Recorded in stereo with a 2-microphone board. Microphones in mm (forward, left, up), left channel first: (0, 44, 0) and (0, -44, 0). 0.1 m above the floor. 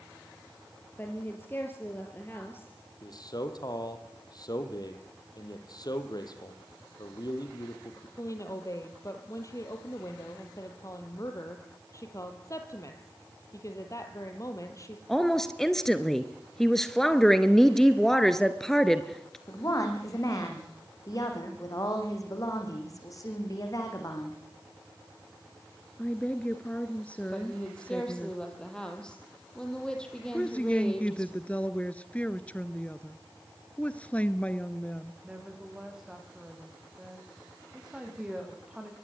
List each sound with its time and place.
1.0 s a woman speaking: 25° left (ahead or behind), 2.5 m
3.0 s a man speaking: 50° left (ahead or behind), 3.5 m
8.2 s a woman speaking: 35° left (ahead or behind), 3.5 m
15.1 s a woman speaking: 5° left (ahead or behind), 1.5 m
19.5 s a woman speaking: 40° left (ahead or behind), 6 m
26.0 s a woman speaking: 15° left (ahead or behind), 1.4 m
27.3 s a woman speaking: 10° left (ahead or behind), 4 m
30.3 s a woman speaking: 15° left (ahead or behind), 1.2 m
35.2 s a woman speaking: 10° right (ahead or behind), 6 m